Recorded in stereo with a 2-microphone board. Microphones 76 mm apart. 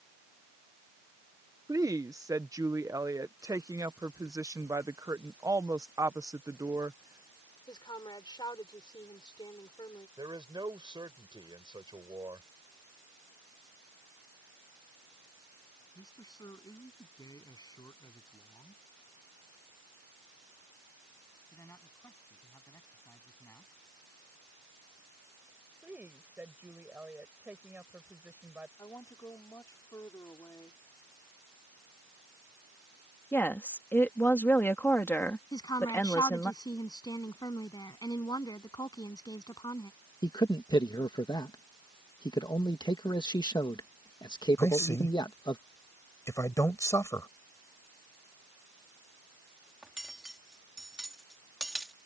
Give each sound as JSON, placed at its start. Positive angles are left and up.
{"t": 1.7, "sound": "a woman speaking", "side_deg": -50}
{"t": 7.7, "sound": "a woman speaking", "side_deg": 70}
{"t": 10.2, "sound": "a man speaking", "side_deg": -75}
{"t": 15.9, "sound": "a man speaking", "side_deg": 60}
{"t": 21.5, "sound": "a man speaking", "side_deg": 30}
{"t": 25.8, "sound": "a woman speaking", "side_deg": -20}
{"t": 28.8, "sound": "a woman speaking", "side_deg": 45}
{"t": 33.3, "sound": "a woman speaking", "side_deg": 25}
{"t": 35.5, "sound": "a woman speaking", "side_deg": 60}
{"t": 40.2, "sound": "a man speaking", "side_deg": 65}
{"t": 44.6, "sound": "a man speaking", "side_deg": 40}
{"t": 49.8, "sound": "cutlery clinking", "side_deg": -10}